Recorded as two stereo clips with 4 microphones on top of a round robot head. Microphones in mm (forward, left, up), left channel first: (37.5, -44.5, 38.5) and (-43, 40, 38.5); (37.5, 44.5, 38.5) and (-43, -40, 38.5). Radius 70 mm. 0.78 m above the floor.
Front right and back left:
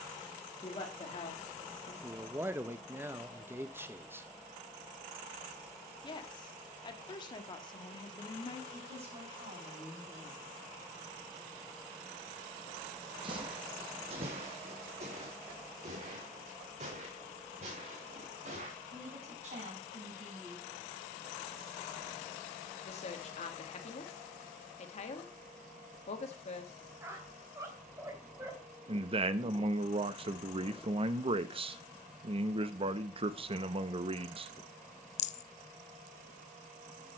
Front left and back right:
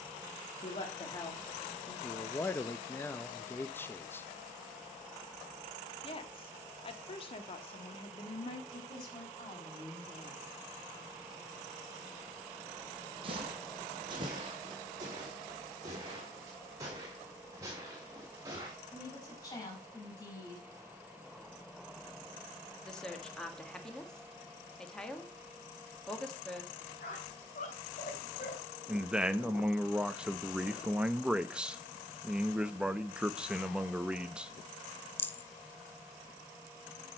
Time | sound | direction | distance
0.6 | a man speaking | 10° left | 1.8 m
2.0 | a man speaking | 90° left | 0.6 m
6.0 | a woman speaking | 5° left | 1.4 m
8.7 | a woman speaking | 100° left | 5.5 m
13.2 | footsteps | straight behind | 1.7 m
18.9 | a woman speaking | 105° left | 5.5 m
22.9 | a woman speaking | 35° right | 1.6 m
27.0 | a squeak | 65° left | 2.5 m
28.9 | a man speaking | 145° left | 0.6 m
35.2 | a rattle | 25° right | 0.5 m